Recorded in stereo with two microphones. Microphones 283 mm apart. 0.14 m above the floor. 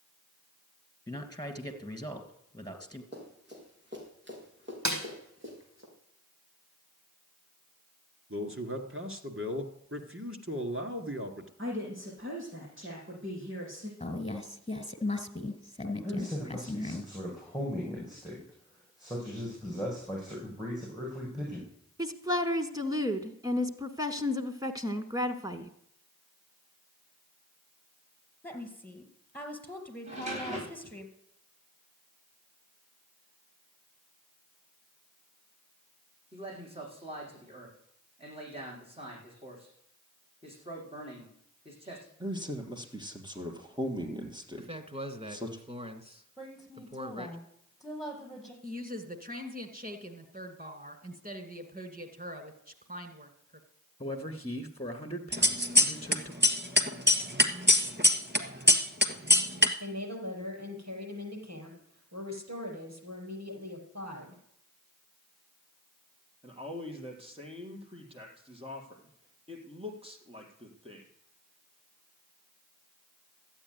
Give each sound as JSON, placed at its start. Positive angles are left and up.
{"t": 1.1, "sound": "a man speaking", "side_deg": 15, "distance_m": 2.5}
{"t": 3.1, "sound": "running footsteps", "side_deg": -35, "distance_m": 8.0}
{"t": 4.8, "sound": "a snare drum", "side_deg": -80, "distance_m": 3.5}
{"t": 8.3, "sound": "a man speaking", "side_deg": -50, "distance_m": 2.0}
{"t": 11.6, "sound": "a woman speaking", "side_deg": -45, "distance_m": 6.0}
{"t": 14.0, "sound": "a woman speaking", "side_deg": 25, "distance_m": 1.4}
{"t": 16.0, "sound": "a man speaking", "side_deg": 0, "distance_m": 5.5}
{"t": 22.0, "sound": "a woman speaking", "side_deg": -15, "distance_m": 1.1}
{"t": 28.4, "sound": "a woman speaking", "side_deg": 5, "distance_m": 3.5}
{"t": 30.1, "sound": "a drawer", "side_deg": -25, "distance_m": 10.0}
{"t": 36.3, "sound": "a man speaking", "side_deg": -20, "distance_m": 8.5}
{"t": 42.2, "sound": "a man speaking", "side_deg": -15, "distance_m": 3.0}
{"t": 44.6, "sound": "a man speaking", "side_deg": -20, "distance_m": 1.2}
{"t": 46.4, "sound": "a woman speaking", "side_deg": 0, "distance_m": 6.5}
{"t": 48.6, "sound": "a woman speaking", "side_deg": -30, "distance_m": 1.6}
{"t": 54.0, "sound": "a man speaking", "side_deg": 20, "distance_m": 1.3}
{"t": 55.3, "sound": "scissors", "side_deg": -40, "distance_m": 1.4}
{"t": 59.8, "sound": "a woman speaking", "side_deg": -70, "distance_m": 4.5}
{"t": 66.4, "sound": "a man speaking", "side_deg": -20, "distance_m": 4.0}